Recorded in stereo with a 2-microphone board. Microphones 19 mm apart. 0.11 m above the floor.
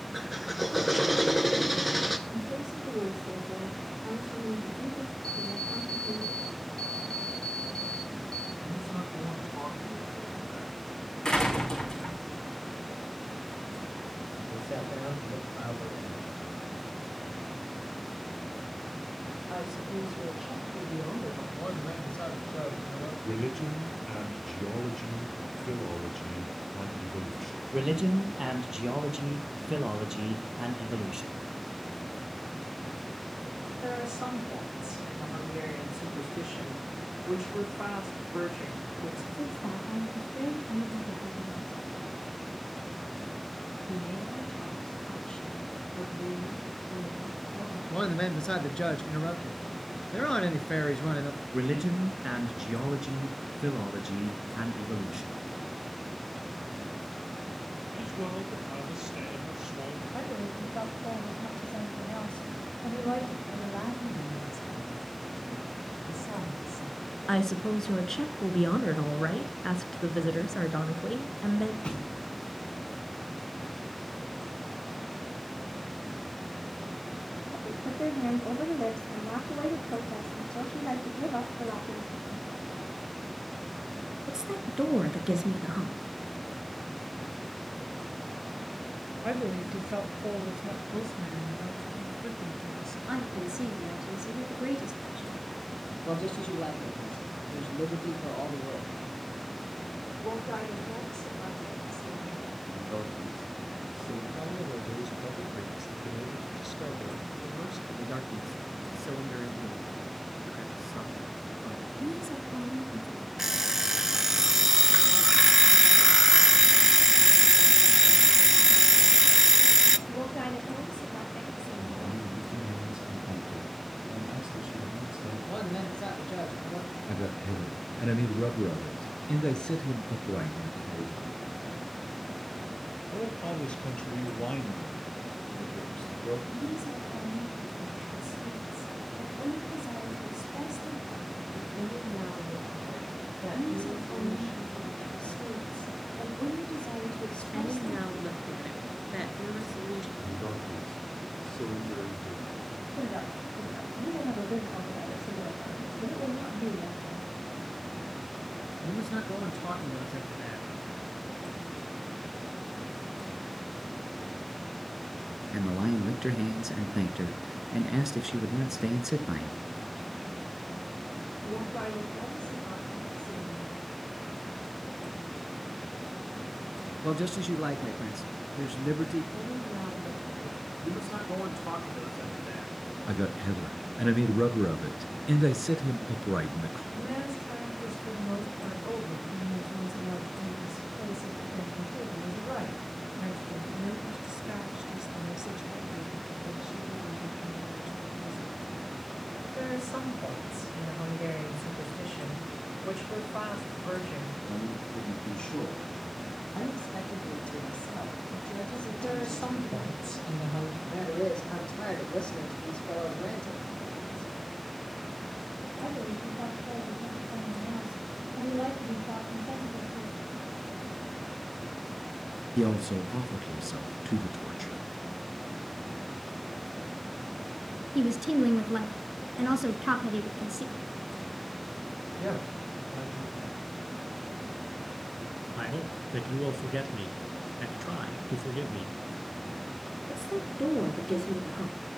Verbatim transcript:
Religion and geology, philology, and evolution. Religion and geology, philology, and evolution. There are some points in Hungarian superstition which were fast verging towards one of the men beside the judge interrupted. There aren't any fairies running up. Religion and geology, philology, and evolution. As well to have a stand or swamp. I believe he felt cold as much as anything else, and he liked it for the laughing in his eyes. Besides, I suppose your check will be honored, all right? Asked the visitor sardonically, and then. Put their hands over the lips and laughed away with protest until she had to give up the laughing. It's that door that gives me the hump. I believed he felt cold as much postman and about to be quickly to us. I can see the answers with the greatest pleasure. Well, just as you like it. There's liberty for all the world. Won't I in books if I can't see them? Oh, please. So the power of our days public brings have been able to discover the darkness, cylinder and blue. Stop. He's a problem. We'll try to home see my face. One minute, it's not the judge. I got hair, and I need rubber on it. And I set him upright on the table. I will always come to you wine. Well, these are We must not go on talking notes after that. And the lion licked her hands and thanked her, and asked if she would not stay and sit by him. Well, just as you like, my prince. There's liberty. We must not go on talking notes after that. I got heather, and I made rubber of it, and I set him upright in the car. There are some points in the Hungarian superstition which were fast verging. One couldn't be sure. Unexpectedly to myself, there are some points in the Hungarian. There is. I'm tired of listening to these fellows ranting. I believe he thought cold was not something else, and he liked to be taught consecutively. He also offered himself to the torture. He was tingling with life, and also top-heavy with conceit. Yeah. I hope that you will forget me, and try to forgive me. It's that door that gives me the hope.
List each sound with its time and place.
0.1 s a drill: 5° right (ahead or behind), 1.6 m
2.3 s a woman speaking: 35° right (ahead or behind), 6.5 m
5.2 s an alarm clock: 40° left (ahead or behind), 4 m
8.6 s a man speaking: 15° right (ahead or behind), 7 m
11.2 s a door slam: 40° left (ahead or behind), 5.5 m
14.5 s a man speaking: 10° right (ahead or behind), 8 m
19.5 s a woman speaking: 25° right (ahead or behind), 4.5 m
21.5 s a man speaking: 75° left (ahead or behind), 5 m
23.2 s a man speaking: 10° left (ahead or behind), 2.5 m
27.7 s a man speaking: 25° right (ahead or behind), 2.5 m
33.7 s a woman speaking: 30° right (ahead or behind), 6.5 m
39.3 s a woman speaking: 70° left (ahead or behind), 5.5 m
43.9 s a woman speaking: 45° left (ahead or behind), 3.5 m
47.9 s a man speaking: 30° left (ahead or behind), 1.2 m
51.5 s a man speaking: 25° right (ahead or behind), 1.5 m
57.9 s a man speaking: 25° right (ahead or behind), 3 m
60.1 s a woman speaking: 70° left (ahead or behind), 6.5 m
63.5 s a woman speaking: centre (ahead or behind), 6 m
67.3 s a woman speaking: 15° left (ahead or behind), 1.2 m
71.8 s a thud: 75° left (ahead or behind), 7 m
77.5 s a woman speaking: 40° left (ahead or behind), 4 m
84.3 s a woman speaking: 30° right (ahead or behind), 1.7 m
89.2 s a woman speaking: 40° right (ahead or behind), 1.6 m
90.9 s a woman speaking: 20° left (ahead or behind), 1.3 m
93.1 s a woman speaking: 35° right (ahead or behind), 2 m
96.1 s a man speaking: 60° left (ahead or behind), 4 m
100.2 s a woman speaking: 35° left (ahead or behind), 6 m
102.7 s a man speaking: 25° right (ahead or behind), 6 m
104.3 s a man speaking: 10° right (ahead or behind), 2.0 m
107.9 s a man speaking: 5° right (ahead or behind), 1.2 m
112.0 s a woman speaking: 10° left (ahead or behind), 2.5 m
113.4 s an alarm clock: 20° right (ahead or behind), 0.5 m
120.1 s a woman speaking: 55° left (ahead or behind), 3 m
121.8 s a man speaking: 50° right (ahead or behind), 4 m
125.5 s a man speaking: 55° left (ahead or behind), 4 m
127.1 s a man speaking: 45° left (ahead or behind), 1.5 m
133.1 s a man speaking: 55° left (ahead or behind), 2.5 m
136.5 s a woman speaking: 30° right (ahead or behind), 7 m
141.8 s a woman speaking: 15° right (ahead or behind), 4 m
143.5 s a woman speaking: 70° left (ahead or behind), 5 m
147.5 s a woman speaking: 10° right (ahead or behind), 1.6 m
150.2 s a man speaking: 30° left (ahead or behind), 4 m
153.0 s a woman speaking: 20° right (ahead or behind), 5.5 m
158.8 s a man speaking: 10° left (ahead or behind), 1.4 m
165.5 s a man speaking: 20° right (ahead or behind), 1.1 m
171.4 s a woman speaking: 75° left (ahead or behind), 5.5 m
177.0 s a man speaking: 15° right (ahead or behind), 1.1 m
179.3 s a woman speaking: 20° right (ahead or behind), 4 m
180.8 s a man speaking: 5° right (ahead or behind), 6 m
183.1 s a man speaking: 10° right (ahead or behind), 1.1 m
187.0 s a woman speaking: 20° right (ahead or behind), 6.5 m
193.7 s a woman speaking: 35° right (ahead or behind), 1.6 m
199.4 s a woman speaking: 10° right (ahead or behind), 8 m
204.4 s a man speaking: 50° left (ahead or behind), 5.5 m
206.5 s a woman speaking: 65° left (ahead or behind), 6 m
208.9 s a woman speaking: 20° left (ahead or behind), 3.5 m
210.8 s a man speaking: 60° left (ahead or behind), 5 m
215.8 s a woman speaking: 55° right (ahead or behind), 2.5 m
222.6 s a man speaking: 5° right (ahead or behind), 1.4 m
227.9 s a woman speaking: 10° right (ahead or behind), 1.2 m
232.2 s a man speaking: 5° right (ahead or behind), 7 m
235.6 s a man speaking: centre (ahead or behind), 1.1 m
240.1 s a woman speaking: 15° left (ahead or behind), 2 m